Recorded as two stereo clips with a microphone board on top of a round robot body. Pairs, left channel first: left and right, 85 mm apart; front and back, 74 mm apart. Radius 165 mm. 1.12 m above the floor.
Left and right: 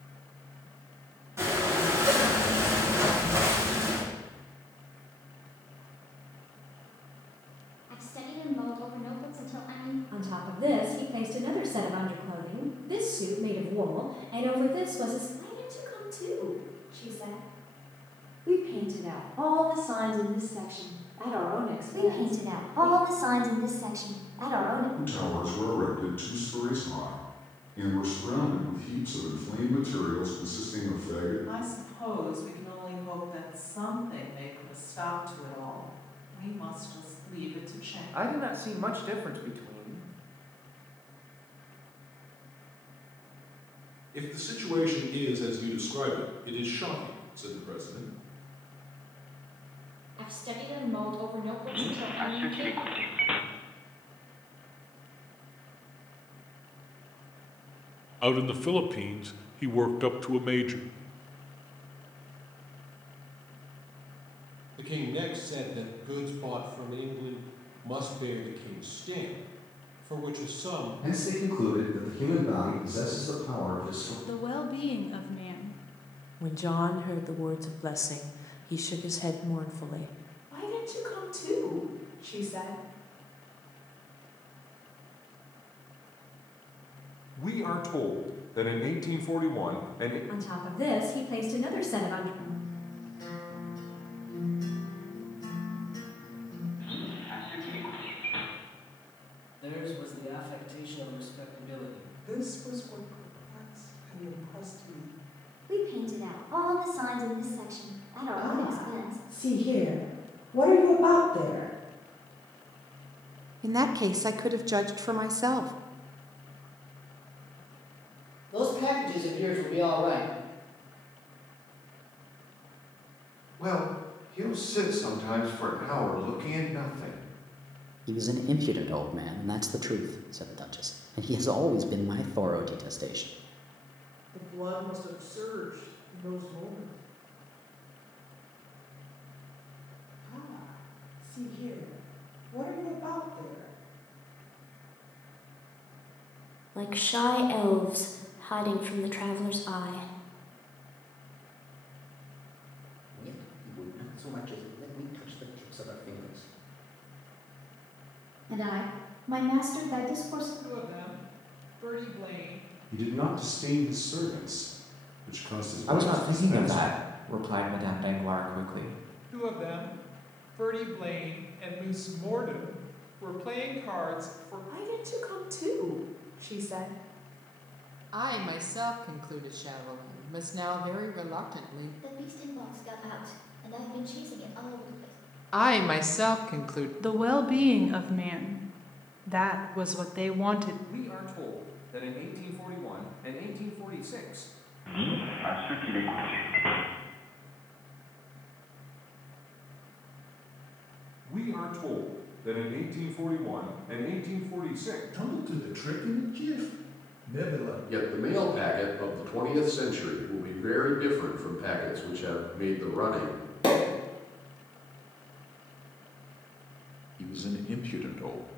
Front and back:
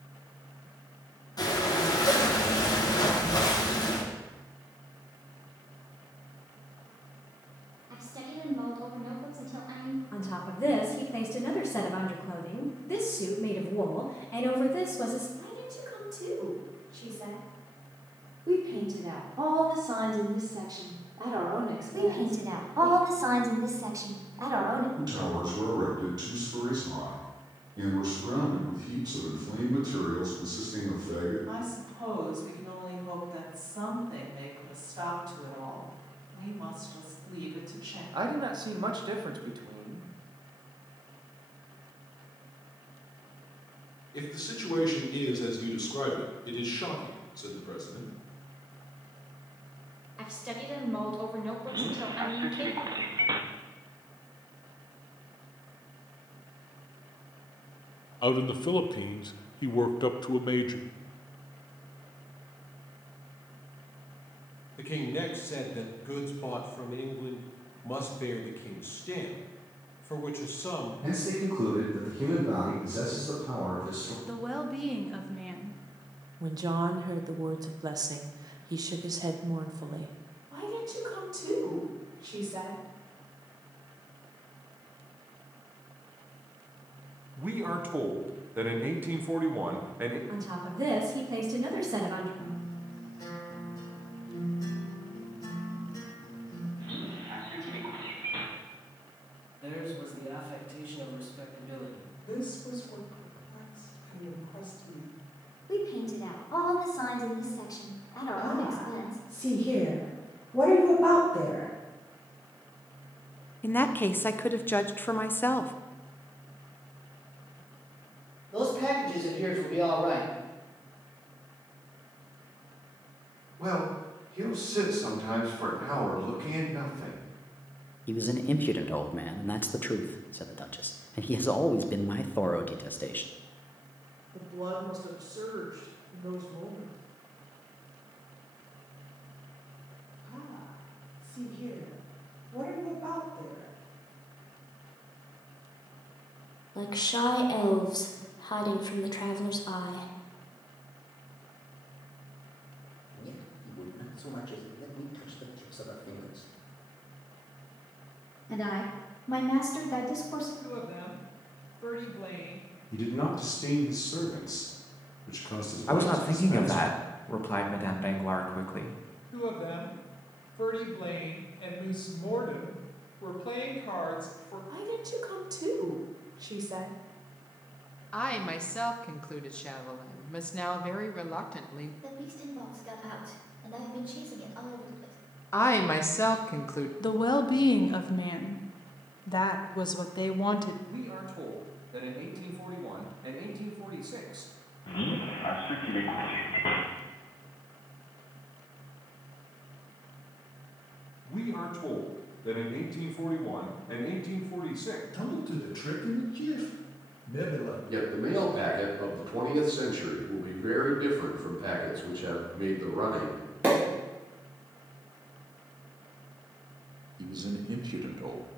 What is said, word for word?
I've studied and mulled over notebooks until I'm... On top of this, he placed another set of underclothing, this suit made of wool, and over this was his... Why didn't you come too? She said. We painted out all the signs in this section at our own expense. We painted out all the signs in this section at our own expense. The towers were erected two stories high and were surrounded with heaps of inflamed materials consisting of faggot. I suppose we can only hope that something may put a stop to it all. We must just leave it to chance. I do not see much difference between. If the situation is as you describe it, it is shocking, said the president. I've studied and mulled over notebooks until I'm incapable. Out in the Philippines, he worked up to a major. The king next said that goods bought from England must bear the king's stamp, for which a sum... Hence they concluded that the human body possesses the power of destroying the well-being of man. When John heard the words of blessing, he shook his head mournfully. Why didn't you come too? She said. We are told that in eighteen forty-one, and on top of this, he placed another set of under. Theirs was the affectation of respectability. This was what perplexed and impressed me. We painted out all the signs in this section at our ah, own expense. See here. What are you about there? In that case, I could have judged for myself. Those packages of yours will be all right. Well, he'll sit sometimes for an hour looking at nothing. He was an impudent old man, and that's the truth, said the Duchess. And he has always been my thorough detestation. The blood must have surged in those moments. Ah, see here. What are you about there? Like shy elves hiding from the traveler's eye. Yet he would not so much as let me touch the tips of our fingers. And I, my master, that discourse two of them, Bertie Blaine. He did not disdain his servants, which caused his... I was not thinking of that, replied Madame Danglars quickly. Two of them, Bertie Blaine and Lucy Morden, were playing cards for... Why didn't you come too? She said. I myself, concluded Chauvelin, must now very reluctantly... The beast in box got out, and I've been chasing it all over the place. I myself conclude... The well-being of man. That was what they wanted. We are told that in eighteen forty-one and eighteen forty-six... We are told that in eighteen forty-one and eighteen forty-six... Tumble to the trick in the jiff. Nebula. Yet the mail packet of the twentieth century will be very different from packets which have made the running. He was an impudent old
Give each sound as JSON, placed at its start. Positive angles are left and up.
{"t": 1.4, "sound": "breathing", "azimuth_deg": -30, "distance_m": 1.3}
{"t": 7.9, "sound": "a woman speaking", "azimuth_deg": 145, "distance_m": 1.1}
{"t": 10.1, "sound": "a woman speaking", "azimuth_deg": -55, "distance_m": 1.0}
{"t": 15.4, "sound": "a woman speaking", "azimuth_deg": 140, "distance_m": 3.5}
{"t": 18.5, "sound": "a woman speaking", "azimuth_deg": -160, "distance_m": 1.2}
{"t": 21.9, "sound": "a woman speaking", "azimuth_deg": -140, "distance_m": 1.3}
{"t": 25.0, "sound": "a man speaking", "azimuth_deg": 155, "distance_m": 2.5}
{"t": 31.5, "sound": "a woman speaking", "azimuth_deg": 145, "distance_m": 4.0}
{"t": 38.1, "sound": "a man speaking", "azimuth_deg": -155, "distance_m": 0.8}
{"t": 44.1, "sound": "a man speaking", "azimuth_deg": -30, "distance_m": 1.8}
{"t": 50.2, "sound": "a woman speaking", "azimuth_deg": -90, "distance_m": 1.5}
{"t": 51.7, "sound": "a man speaking", "azimuth_deg": -165, "distance_m": 0.9}
{"t": 58.2, "sound": "a man speaking", "azimuth_deg": 5, "distance_m": 0.6}
{"t": 64.8, "sound": "a man speaking", "azimuth_deg": -60, "distance_m": 1.2}
{"t": 71.0, "sound": "a man speaking", "azimuth_deg": 125, "distance_m": 1.9}
{"t": 74.2, "sound": "a woman speaking", "azimuth_deg": 90, "distance_m": 0.6}
{"t": 76.4, "sound": "a woman speaking", "azimuth_deg": 145, "distance_m": 0.7}
{"t": 80.5, "sound": "a woman speaking", "azimuth_deg": 145, "distance_m": 3.5}
{"t": 87.4, "sound": "a man speaking", "azimuth_deg": 120, "distance_m": 1.1}
{"t": 90.3, "sound": "a woman speaking", "azimuth_deg": 140, "distance_m": 1.5}
{"t": 92.4, "sound": "a guitar", "azimuth_deg": 50, "distance_m": 0.7}
{"t": 96.8, "sound": "a man speaking", "azimuth_deg": 155, "distance_m": 3.0}
{"t": 99.6, "sound": "a man speaking", "azimuth_deg": 115, "distance_m": 3.0}
{"t": 102.2, "sound": "a woman speaking", "azimuth_deg": 0, "distance_m": 2.5}
{"t": 105.7, "sound": "a woman speaking", "azimuth_deg": -40, "distance_m": 1.8}
{"t": 108.4, "sound": "a woman speaking", "azimuth_deg": 85, "distance_m": 1.6}
{"t": 113.6, "sound": "a woman speaking", "azimuth_deg": -60, "distance_m": 0.6}
{"t": 118.5, "sound": "a man speaking", "azimuth_deg": 85, "distance_m": 2.5}
{"t": 123.6, "sound": "a man speaking", "azimuth_deg": 130, "distance_m": 4.0}
{"t": 128.1, "sound": "a man speaking", "azimuth_deg": -60, "distance_m": 0.8}
{"t": 134.3, "sound": "a woman speaking", "azimuth_deg": -145, "distance_m": 1.1}
{"t": 140.2, "sound": "a woman speaking", "azimuth_deg": 115, "distance_m": 3.0}
{"t": 146.8, "sound": "a woman speaking", "azimuth_deg": 20, "distance_m": 1.0}
{"t": 153.1, "sound": "a man speaking", "azimuth_deg": 15, "distance_m": 1.9}
{"t": 158.5, "sound": "a woman speaking", "azimuth_deg": -50, "distance_m": 1.5}
{"t": 160.6, "sound": "a woman speaking", "azimuth_deg": -55, "distance_m": 1.2}
{"t": 162.9, "sound": "a man speaking", "azimuth_deg": -40, "distance_m": 1.0}
{"t": 165.9, "sound": "a man speaking", "azimuth_deg": -60, "distance_m": 1.1}
{"t": 169.3, "sound": "a woman speaking", "azimuth_deg": 0, "distance_m": 1.3}
{"t": 174.7, "sound": "a woman speaking", "azimuth_deg": -150, "distance_m": 1.1}
{"t": 178.1, "sound": "a woman speaking", "azimuth_deg": -75, "distance_m": 0.7}
{"t": 182.0, "sound": "a woman speaking", "azimuth_deg": 110, "distance_m": 3.0}
{"t": 185.5, "sound": "a woman speaking", "azimuth_deg": 10, "distance_m": 0.7}
{"t": 187.0, "sound": "a woman speaking", "azimuth_deg": -15, "distance_m": 0.7}
{"t": 190.8, "sound": "a man speaking", "azimuth_deg": 155, "distance_m": 1.4}
{"t": 194.9, "sound": "a man speaking", "azimuth_deg": 0, "distance_m": 0.6}
{"t": 201.2, "sound": "a man speaking", "azimuth_deg": -15, "distance_m": 1.6}
{"t": 205.1, "sound": "a man speaking", "azimuth_deg": -35, "distance_m": 2.0}
{"t": 207.9, "sound": "a man speaking", "azimuth_deg": 150, "distance_m": 3.0}
{"t": 213.6, "sound": "a pop", "azimuth_deg": 115, "distance_m": 2.0}
{"t": 217.2, "sound": "a man speaking", "azimuth_deg": 160, "distance_m": 1.1}